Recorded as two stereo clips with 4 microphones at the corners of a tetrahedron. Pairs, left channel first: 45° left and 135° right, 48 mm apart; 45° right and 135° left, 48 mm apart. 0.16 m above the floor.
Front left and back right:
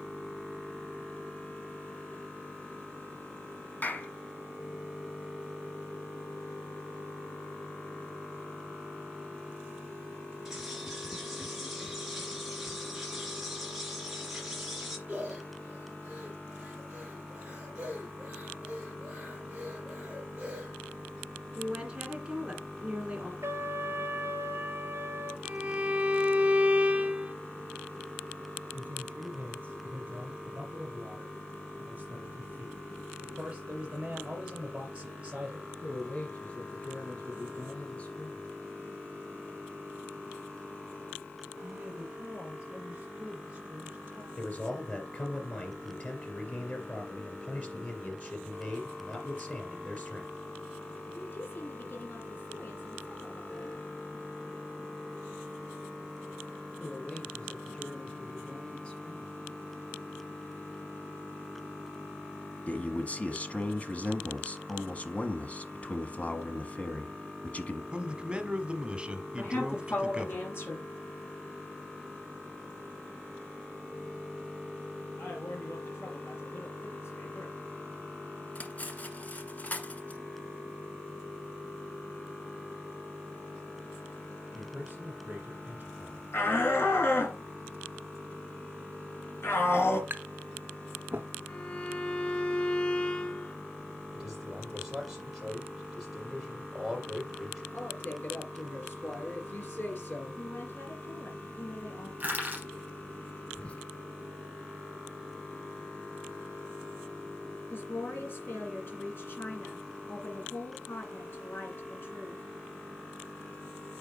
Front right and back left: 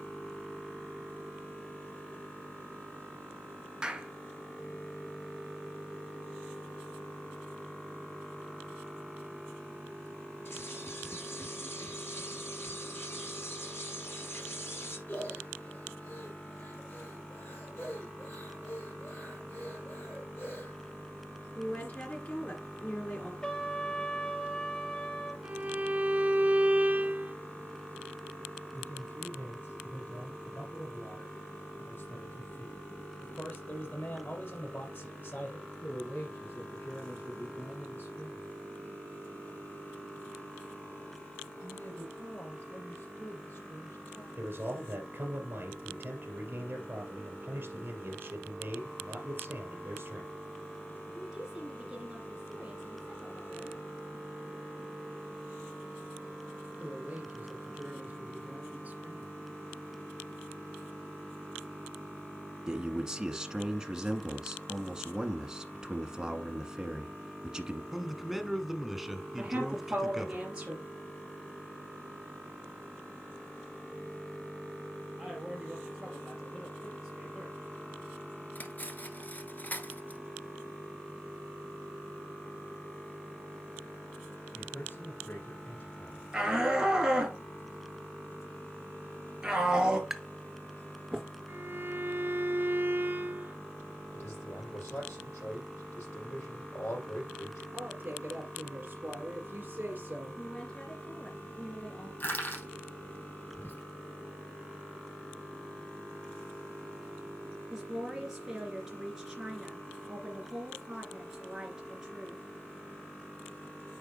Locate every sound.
3.8 s a clap: 75° left, 1.1 m
10.4 s a bird: 50° right, 2 m
15.1 s breathing: 70° right, 4 m
21.6 s a woman speaking: 70° right, 2 m
23.4 s a trumpet: 115° right, 0.9 m
25.4 s a violin: 175° left, 0.7 m
28.7 s a man speaking: 85° right, 5 m
33.2 s a man speaking: 70° right, 4 m
35.8 s a man speaking: 15° right, 2.5 m
41.6 s a woman speaking: 70° right, 4 m
44.4 s a man speaking: 100° left, 3 m
51.1 s a woman speaking: 65° left, 2.5 m
56.8 s a man speaking: 100° left, 2 m
62.7 s a man speaking: 70° left, 1.3 m
67.9 s a man speaking: 145° right, 1.0 m
69.4 s a woman speaking: 70° left, 3 m
75.2 s a man speaking: 65° left, 3.5 m
78.5 s cutlery clinking: 5° right, 1.3 m
84.5 s a man speaking: 80° right, 5 m
86.3 s a shout: 65° left, 3 m
90.1 s tapping: 140° right, 0.7 m
91.5 s a violin: 110° left, 0.6 m
94.1 s a man speaking: 50° right, 5.5 m
97.7 s a woman speaking: 90° left, 3 m
100.4 s a woman speaking: 25° left, 2.0 m
102.2 s crushing: 80° right, 4 m
103.5 s whispering: 15° right, 3 m
107.7 s a woman speaking: 60° left, 2.5 m